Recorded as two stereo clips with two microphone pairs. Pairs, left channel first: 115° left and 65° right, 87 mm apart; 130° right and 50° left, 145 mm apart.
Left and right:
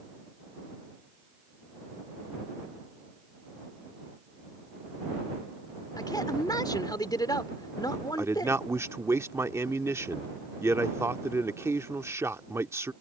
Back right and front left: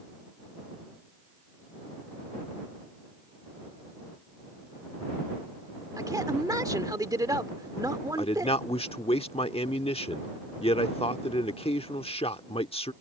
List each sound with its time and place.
6.0 s a man speaking: 105° left
8.2 s a man speaking: 110° right